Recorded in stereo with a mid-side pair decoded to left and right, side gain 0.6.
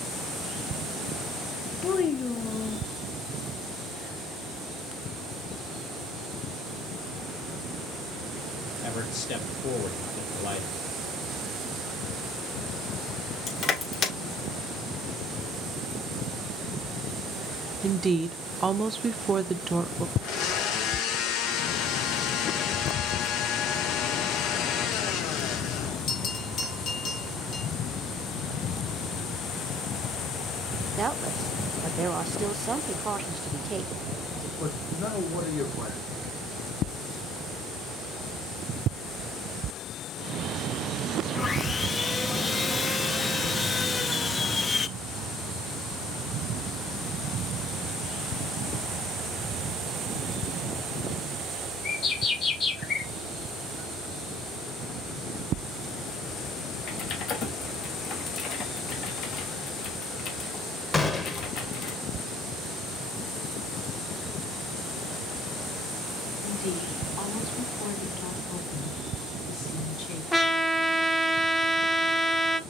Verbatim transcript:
Buyurun. Everett stepped forward to get the lighter. Indeed, almost before the door opened. Doubtless, but there are still some precautions to be taken. But now, what are your plans? Almost before the door opened, the scene changed.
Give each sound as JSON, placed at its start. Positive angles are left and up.
{"t": 1.8, "sound": "a child speaking", "azimuth_deg": 40, "distance_m": 0.5}
{"t": 8.8, "sound": "a man speaking", "azimuth_deg": 65, "distance_m": 1.6}
{"t": 13.5, "sound": "crushing", "azimuth_deg": 45, "distance_m": 2.5}
{"t": 17.8, "sound": "a woman speaking", "azimuth_deg": -25, "distance_m": 0.6}
{"t": 20.2, "sound": "a blender", "azimuth_deg": 70, "distance_m": 0.8}
{"t": 26.1, "sound": "a bell", "azimuth_deg": 50, "distance_m": 1.2}
{"t": 31.0, "sound": "a woman speaking", "azimuth_deg": -30, "distance_m": 0.6}
{"t": 34.6, "sound": "a man speaking", "azimuth_deg": 45, "distance_m": 2.5}
{"t": 41.4, "sound": "sawing", "azimuth_deg": 25, "distance_m": 0.5}
{"t": 51.8, "sound": "a bird", "azimuth_deg": 45, "distance_m": 2.0}
{"t": 56.9, "sound": "typing on a keyboard", "azimuth_deg": 60, "distance_m": 1.6}
{"t": 60.9, "sound": "a gunshot", "azimuth_deg": 15, "distance_m": 1.2}
{"t": 66.4, "sound": "a woman speaking", "azimuth_deg": 70, "distance_m": 3.5}
{"t": 70.3, "sound": "a trumpet", "azimuth_deg": 5, "distance_m": 0.8}